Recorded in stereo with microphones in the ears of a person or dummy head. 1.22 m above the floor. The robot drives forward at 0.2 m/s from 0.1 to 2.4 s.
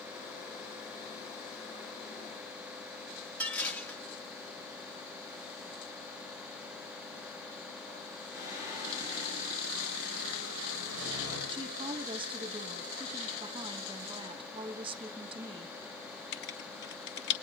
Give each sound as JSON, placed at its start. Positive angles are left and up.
{"t": 3.4, "sound": "dishes clattering", "side_deg": 10, "distance_m": 0.7}
{"t": 8.3, "sound": "singing", "side_deg": 55, "distance_m": 8.5}
{"t": 11.5, "sound": "a woman speaking", "side_deg": -20, "distance_m": 0.5}
{"t": 16.3, "sound": "writing", "side_deg": 55, "distance_m": 0.7}